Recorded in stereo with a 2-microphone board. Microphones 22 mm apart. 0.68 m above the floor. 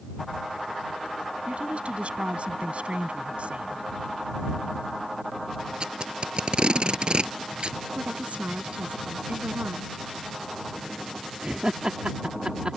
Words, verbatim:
You told us to describe something strange we had seen. Rebecca smiled softly and went on.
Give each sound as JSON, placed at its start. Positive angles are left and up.
{"t": 1.5, "sound": "a woman speaking", "side_deg": -65}
{"t": 5.8, "sound": "tape being pulled", "side_deg": -45}
{"t": 8.0, "sound": "a woman speaking", "side_deg": -80}
{"t": 11.4, "sound": "laughter", "side_deg": -50}